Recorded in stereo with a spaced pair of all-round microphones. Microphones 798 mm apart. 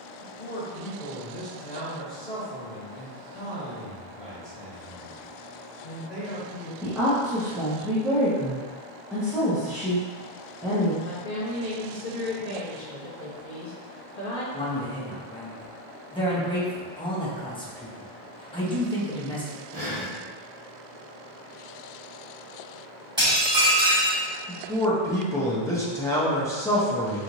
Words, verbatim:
Poor people in this town are suffering and dying, writes Henry. And they are people. The ox was found to be very good, and so was the sheep. Emily. My family may consider it banishment if they please, but I... One minute, my grandma. They're ungrateful, all that class of people. I do think the domestic... Poor people in this town are suffering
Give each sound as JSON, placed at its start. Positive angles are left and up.
{"t": 0.2, "sound": "a man speaking", "side_deg": 55, "distance_m": 1.8}
{"t": 6.8, "sound": "a woman speaking", "side_deg": 0, "distance_m": 0.9}
{"t": 11.0, "sound": "a woman speaking", "side_deg": 50, "distance_m": 1.1}
{"t": 14.5, "sound": "a man speaking", "side_deg": 5, "distance_m": 1.0}
{"t": 19.7, "sound": "breathing", "side_deg": 10, "distance_m": 1.3}
{"t": 23.2, "sound": "dishes clattering", "side_deg": -5, "distance_m": 1.9}
{"t": 24.5, "sound": "a man speaking", "side_deg": 5, "distance_m": 0.9}